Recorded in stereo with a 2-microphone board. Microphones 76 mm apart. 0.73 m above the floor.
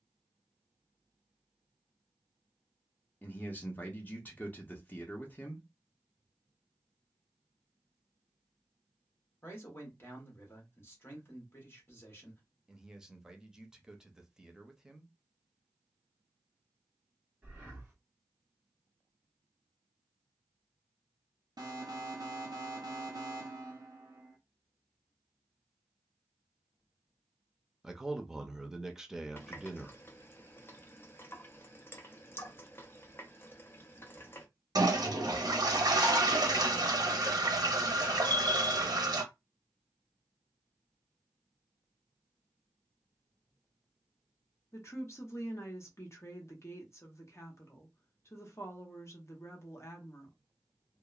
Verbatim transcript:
And he has invited you to go to the theater with him? Fraser went down the river and strengthened British possession. And he has invited you to go to the theater with him? I called upon her the next day after dinner. The troops of Leonidas betrayed the gates of the capital to the followers of the rebel admiral.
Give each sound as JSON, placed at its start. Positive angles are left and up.
{"t": 3.2, "sound": "a man speaking", "side_deg": 25, "distance_m": 0.5}
{"t": 9.4, "sound": "a man speaking", "side_deg": 30, "distance_m": 1.1}
{"t": 12.7, "sound": "a man speaking", "side_deg": -10, "distance_m": 0.6}
{"t": 17.4, "sound": "breathing", "side_deg": -15, "distance_m": 1.3}
{"t": 21.6, "sound": "an alarm", "side_deg": -60, "distance_m": 0.9}
{"t": 27.8, "sound": "a man speaking", "side_deg": -5, "distance_m": 0.5}
{"t": 29.4, "sound": "a running tap", "side_deg": 30, "distance_m": 0.5}
{"t": 34.8, "sound": "a toilet flushing", "side_deg": -60, "distance_m": 0.7}
{"t": 38.2, "sound": "a bell", "side_deg": -60, "distance_m": 1.2}
{"t": 44.7, "sound": "a woman speaking", "side_deg": 35, "distance_m": 0.8}